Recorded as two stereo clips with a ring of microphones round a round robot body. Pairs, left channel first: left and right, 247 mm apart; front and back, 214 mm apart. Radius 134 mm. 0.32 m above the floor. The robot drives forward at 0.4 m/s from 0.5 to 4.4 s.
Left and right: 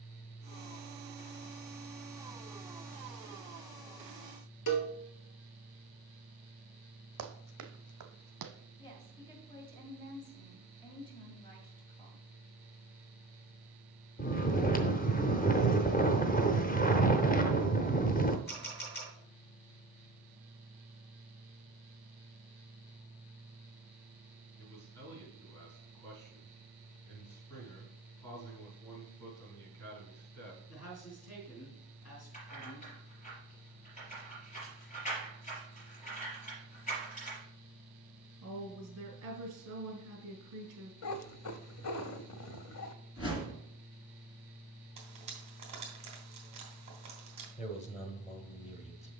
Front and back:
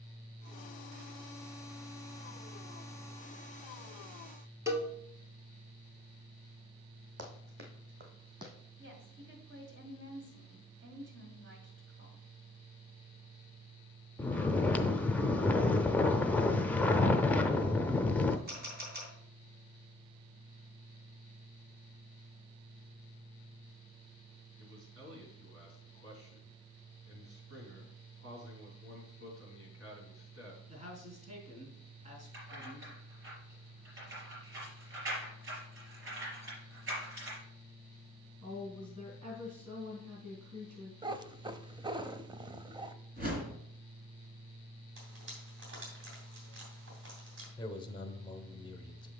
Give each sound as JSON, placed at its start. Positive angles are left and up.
{"t": 4.7, "sound": "a cowbell", "azimuth_deg": 105, "distance_m": 1.3}
{"t": 7.2, "sound": "running footsteps", "azimuth_deg": -130, "distance_m": 1.4}
{"t": 8.8, "sound": "a woman speaking", "azimuth_deg": 160, "distance_m": 2.5}
{"t": 14.2, "sound": "snoring", "azimuth_deg": 80, "distance_m": 0.8}
{"t": 18.5, "sound": "a camera shutter", "azimuth_deg": 140, "distance_m": 4.0}
{"t": 24.6, "sound": "a man speaking", "azimuth_deg": 170, "distance_m": 4.0}
{"t": 30.7, "sound": "a man speaking", "azimuth_deg": 125, "distance_m": 4.0}
{"t": 32.3, "sound": "keys jangling", "azimuth_deg": 155, "distance_m": 4.5}
{"t": 38.4, "sound": "a woman speaking", "azimuth_deg": -120, "distance_m": 3.0}
{"t": 41.0, "sound": "a cat meowing", "azimuth_deg": 110, "distance_m": 0.6}
{"t": 43.2, "sound": "a whoosh", "azimuth_deg": 130, "distance_m": 3.0}
{"t": 45.0, "sound": "frying", "azimuth_deg": -155, "distance_m": 2.5}
{"t": 47.6, "sound": "a man speaking", "azimuth_deg": 50, "distance_m": 1.1}